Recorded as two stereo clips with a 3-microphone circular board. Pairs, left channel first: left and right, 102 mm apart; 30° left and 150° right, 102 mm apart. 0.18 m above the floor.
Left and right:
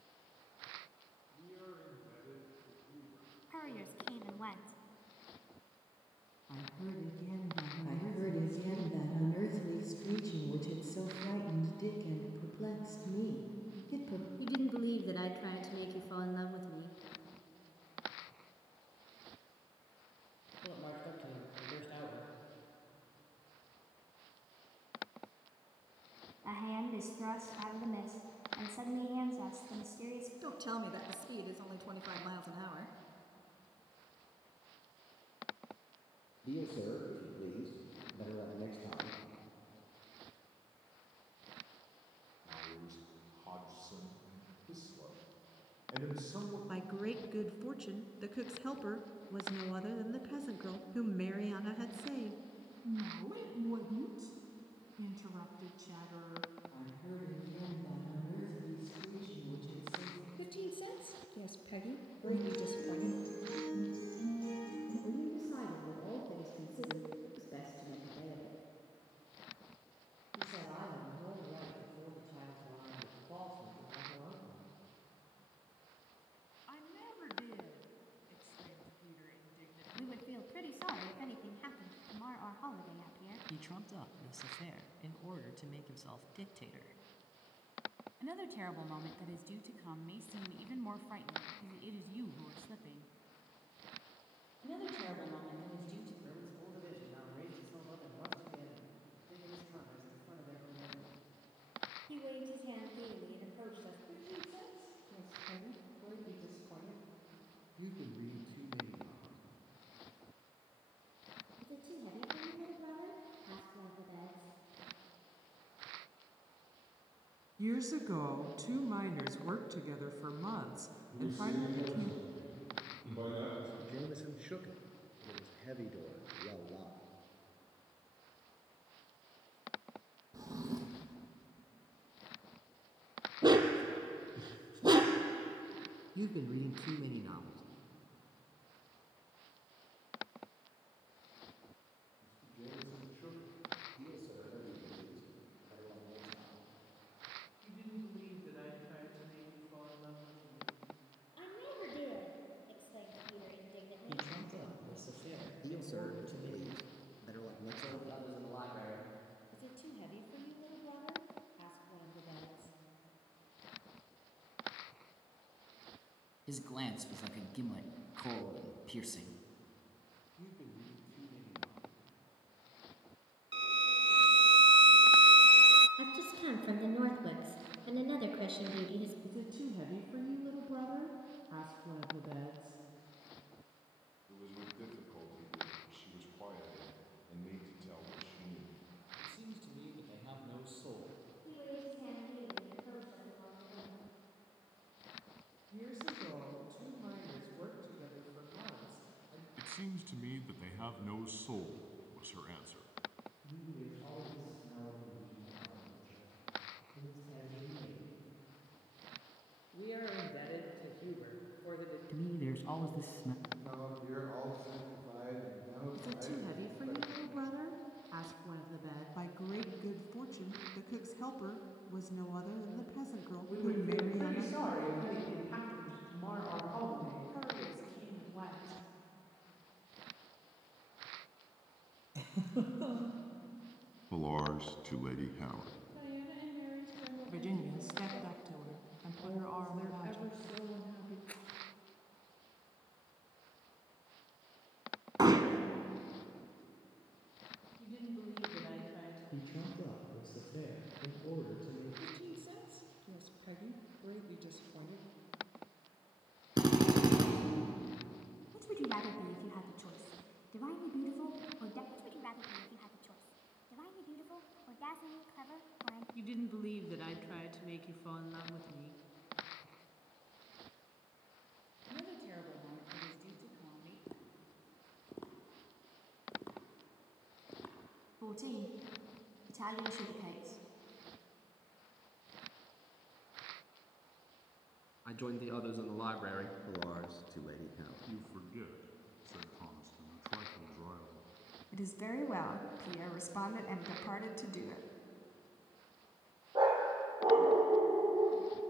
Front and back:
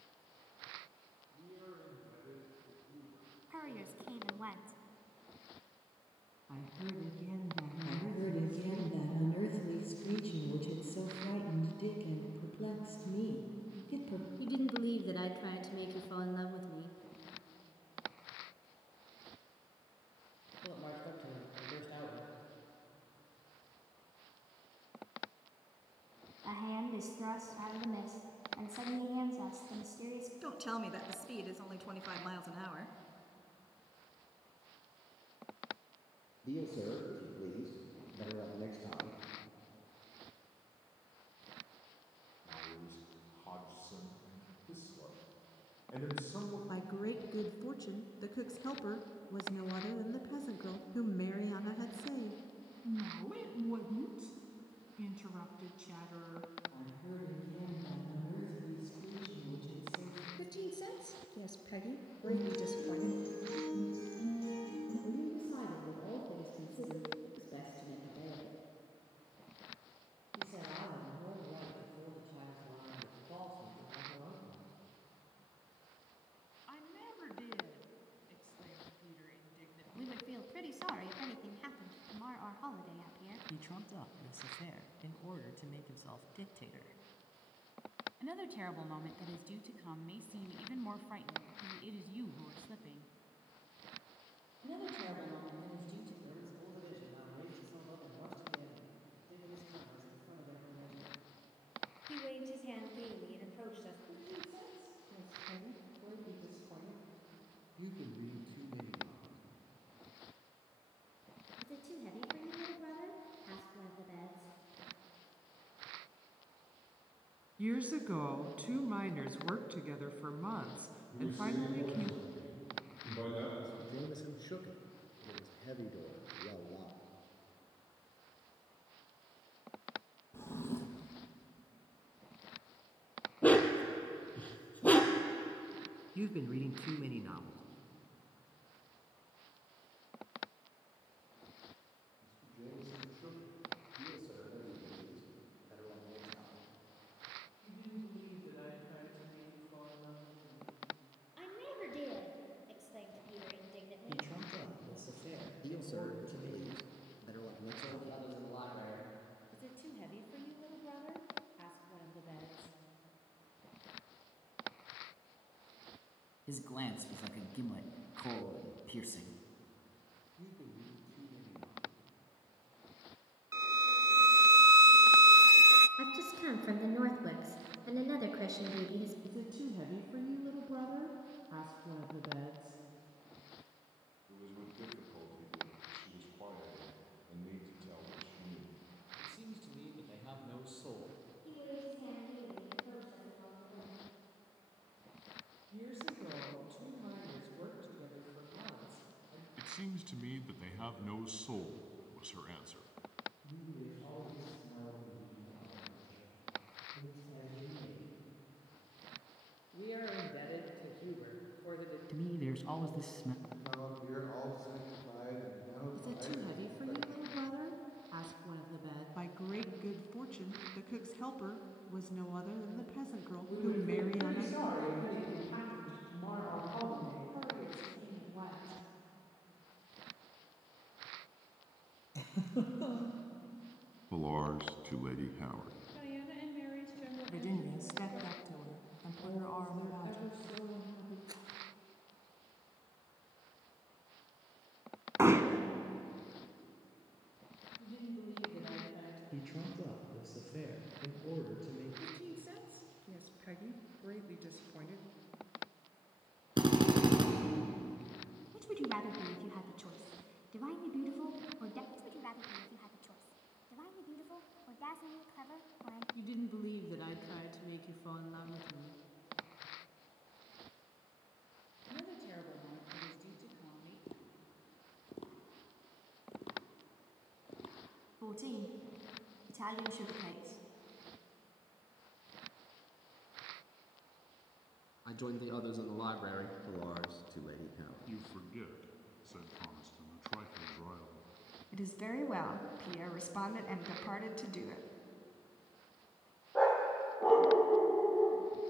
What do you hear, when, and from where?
1.3 s a man speaking: straight behind, 5 m
3.5 s a woman speaking: 155° left, 1.2 m
6.5 s a woman speaking: 140° left, 1.7 m
7.8 s a woman speaking: 35° left, 3.5 m
14.4 s a woman speaking: 55° left, 1.7 m
20.6 s a man speaking: 70° left, 3.5 m
26.4 s a woman speaking: 130° right, 1.5 m
30.4 s a woman speaking: 65° right, 1.9 m
36.4 s a man speaking: 80° left, 3.5 m
42.5 s a man speaking: 35° right, 6 m
46.7 s a woman speaking: 5° right, 1.5 m
52.8 s a woman speaking: 75° right, 1.6 m
56.7 s a woman speaking: 60° left, 8 m
60.4 s a woman speaking: 70° left, 2.5 m
62.2 s a guitar: 55° left, 9.5 m
65.0 s a woman speaking: 45° left, 3 m
70.4 s a man speaking: 145° right, 3.5 m
76.7 s a woman speaking: 85° left, 1.6 m
80.0 s a woman speaking: 130° left, 1.1 m
83.5 s a man speaking: 10° left, 1.0 m
88.2 s a woman speaking: 105° right, 1.1 m
94.6 s a woman speaking: 170° left, 6.5 m
96.2 s a man speaking: 160° right, 6.5 m
102.1 s a woman speaking: 55° right, 4 m
104.1 s a woman speaking: 170° left, 4.5 m
107.8 s a man speaking: 125° right, 4 m
111.6 s a woman speaking: 60° right, 2.5 m
117.6 s a woman speaking: 85° right, 1.4 m
121.1 s a man speaking: 40° right, 8 m
123.6 s a man speaking: 10° right, 2.5 m
130.3 s a drawer: 35° right, 1.7 m
133.4 s a dog barking: 45° right, 1.8 m
136.2 s a man speaking: 80° right, 1.5 m
142.2 s a man speaking: 160° left, 6.5 m
143.9 s a man speaking: 70° right, 8.5 m
147.6 s a woman speaking: 10° right, 9 m
151.4 s a woman speaking: 125° left, 4 m
154.1 s a man speaking: 80° right, 5 m
155.6 s a man speaking: 50° left, 1.7 m
157.7 s a man speaking: 25° left, 7 m
159.5 s a woman speaking: 100° left, 3.5 m
166.5 s a man speaking: 10° left, 1.4 m
170.4 s a man speaking: 160° left, 4.5 m
173.5 s a violin: 90° right, 0.5 m
176.0 s a woman speaking: 100° right, 2.5 m
179.2 s a woman speaking: 120° right, 1.9 m
184.3 s a man speaking: straight behind, 5.5 m
189.2 s a man speaking: 65° right, 4.5 m
191.4 s a woman speaking: 35° left, 7.5 m
195.7 s a woman speaking: 145° right, 6 m
199.6 s a man speaking: 90° right, 1.2 m
203.4 s a man speaking: 35° left, 7.5 m
209.7 s a man speaking: 60° left, 3.5 m
212.1 s a man speaking: 105° left, 1.2 m
213.4 s a man speaking: 25° right, 6.5 m
215.9 s a woman speaking: 135° right, 1.8 m
219.2 s a woman speaking: 105° left, 1.7 m
223.5 s a woman speaking: 30° left, 9.5 m
227.3 s a woman speaking: 175° left, 8.5 m
232.2 s a giggle: 30° right, 2.5 m
234.1 s a man speaking: 160° left, 1.0 m
235.9 s a woman speaking: 50° right, 4 m
237.3 s a woman speaking: 15° right, 1.8 m
239.2 s a woman speaking: 10° left, 2.5 m
241.3 s a rattle: 165° left, 1.4 m
245.2 s hammering: 100° right, 1.2 m
247.8 s a woman speaking: 10° left, 6 m
249.3 s a man speaking: 125° left, 3 m
252.0 s a woman speaking: 80° right, 2.5 m
256.6 s a drill: 125° right, 2.5 m
258.5 s a woman speaking: 135° left, 1.6 m
261.9 s a woman speaking: 45° left, 1.0 m
266.1 s a woman speaking: 10° left, 1.5 m
271.9 s a woman speaking: 25° right, 3.5 m
274.1 s tapping: 20° left, 1.7 m
278.2 s a woman speaking: 110° right, 1.8 m
285.1 s a man speaking: 25° left, 1.6 m
286.7 s a man speaking: 55° left, 1.7 m
288.1 s a man speaking: 55° right, 1.3 m
291.7 s a woman speaking: 95° left, 1.7 m
296.6 s a dog barking: 50° right, 3 m